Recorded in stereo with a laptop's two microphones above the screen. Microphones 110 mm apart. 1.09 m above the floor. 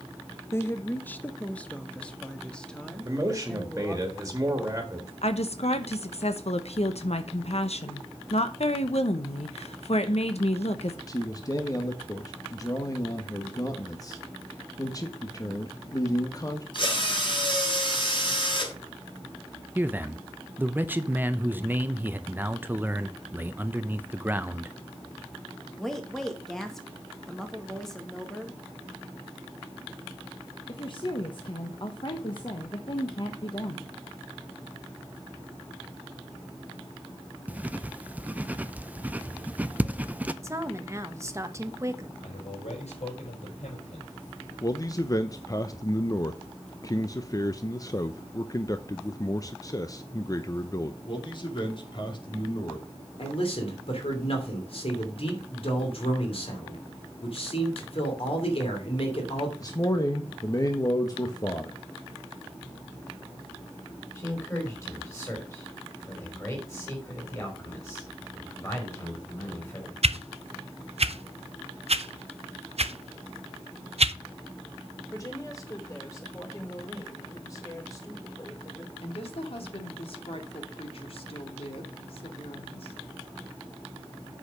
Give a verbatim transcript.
They had reached the post office by this time. The motion of Beta is more rapid. I described his successful appeal to my compassion, not very willingly, for it made me look as... She was standing on the porch, drawing on her gauntlets, when Chick returned, leading a con... Here then, the wretched man whose name he had now to learn lay underneath the ground. Wait, wait, gasped the muffled voice of Milburn. If you're serious, Ken, I'll frankly say the thing can't be done. Solomon Owl stopped him quickly. I have already spoken of the penitent. While these events passed in the north, King's affairs in the south were conducted with more success and greater ability. While these events passed in the north, I listened, but heard nothing save a deep, dull drumming sound, which seemed to fill all the air and make it all... This morning, the main loads were fodder. She encouraged him to search for the great secret of the alchemists and provided him with money for them. Virginia stood there supporting Lorraine, who stared stupidly at her. And does the husband of this frightful creature still live? Said Aramis.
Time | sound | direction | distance
0.5 | a woman speaking | 25° left (ahead or behind) | 0.6 m
3.0 | a man speaking | 25° right (ahead or behind) | 1.5 m
5.2 | a woman speaking | 70° left (ahead or behind) | 0.8 m
11.1 | a man speaking | 30° left (ahead or behind) | 1.3 m
16.7 | a drill | 50° left (ahead or behind) | 4 m
19.8 | a man speaking | 20° right (ahead or behind) | 0.7 m
25.8 | a woman speaking | 5° left (ahead or behind) | 1.7 m
30.7 | a woman speaking | 50° left (ahead or behind) | 1.0 m
37.5 | writing | 15° right (ahead or behind) | 0.6 m
40.4 | a woman speaking | 25° right (ahead or behind) | 1.5 m
42.2 | a man speaking | 80° left | 6.5 m
44.6 | a man speaking | 30° left (ahead or behind) | 0.6 m
51.1 | a man speaking | 45° left (ahead or behind) | 3 m
53.2 | a man speaking | 60° left (ahead or behind) | 3 m
59.6 | a man speaking | 35° left (ahead or behind) | 1.2 m
64.2 | a man speaking | 30° left (ahead or behind) | 5 m
70.0 | a whoosh | 70° right (ahead or behind) | 0.7 m
75.1 | a woman speaking | 30° left (ahead or behind) | 4.5 m
79.0 | a woman speaking | 60° left (ahead or behind) | 2.5 m